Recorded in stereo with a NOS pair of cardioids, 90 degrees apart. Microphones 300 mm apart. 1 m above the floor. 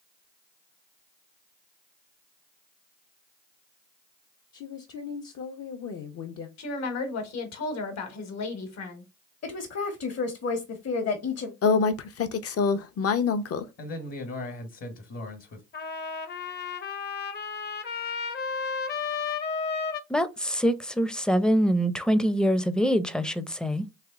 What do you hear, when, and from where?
4.5 s a woman speaking: 60° left, 0.9 m
6.6 s a woman speaking: 70° left, 1.4 m
9.4 s a woman speaking: 55° left, 1.2 m
11.6 s a woman speaking: 55° left, 0.8 m
13.8 s a man speaking: 55° left, 1.3 m
15.7 s a trumpet: 35° left, 0.7 m
20.1 s a woman speaking: 5° left, 0.5 m